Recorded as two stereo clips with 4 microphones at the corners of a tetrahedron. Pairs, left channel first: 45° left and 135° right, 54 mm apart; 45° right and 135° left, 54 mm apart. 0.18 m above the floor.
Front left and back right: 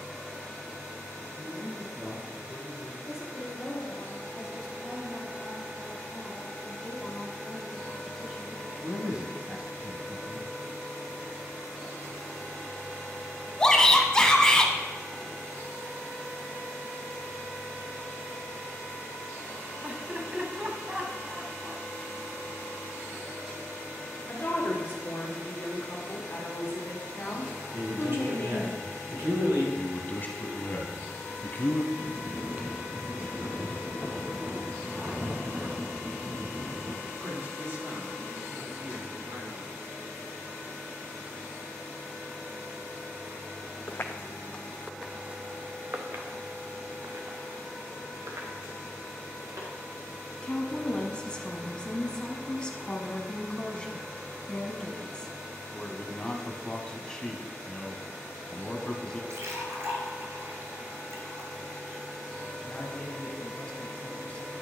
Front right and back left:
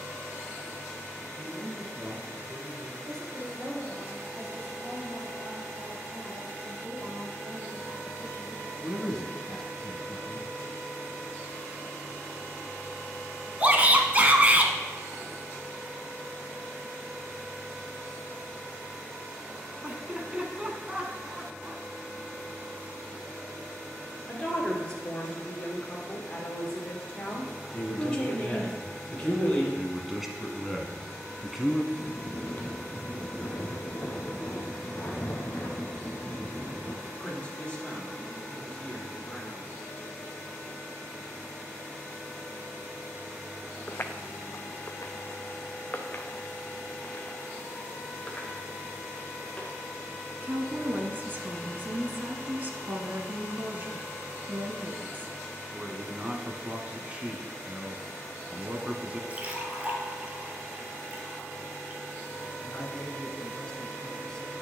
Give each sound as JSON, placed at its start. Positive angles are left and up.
{"t": 1.4, "sound": "a man speaking", "azimuth_deg": 140, "distance_m": 1.6}
{"t": 3.1, "sound": "a woman speaking", "azimuth_deg": 150, "distance_m": 3.5}
{"t": 8.8, "sound": "a man speaking", "azimuth_deg": -110, "distance_m": 1.4}
{"t": 13.6, "sound": "a shout", "azimuth_deg": 110, "distance_m": 1.2}
{"t": 19.8, "sound": "laughter", "azimuth_deg": -175, "distance_m": 1.3}
{"t": 24.3, "sound": "a woman speaking", "azimuth_deg": 20, "distance_m": 2.5}
{"t": 27.7, "sound": "a man speaking", "azimuth_deg": -115, "distance_m": 3.0}
{"t": 29.8, "sound": "a man speaking", "azimuth_deg": 50, "distance_m": 1.3}
{"t": 31.9, "sound": "snoring", "azimuth_deg": -90, "distance_m": 1.2}
{"t": 37.0, "sound": "a man speaking", "azimuth_deg": -110, "distance_m": 4.0}
{"t": 43.9, "sound": "footsteps", "azimuth_deg": 10, "distance_m": 0.8}
{"t": 50.4, "sound": "a woman speaking", "azimuth_deg": 110, "distance_m": 1.3}
{"t": 55.7, "sound": "a man speaking", "azimuth_deg": 105, "distance_m": 1.2}
{"t": 59.3, "sound": "a splash", "azimuth_deg": -165, "distance_m": 1.4}
{"t": 62.6, "sound": "a man speaking", "azimuth_deg": 10, "distance_m": 1.4}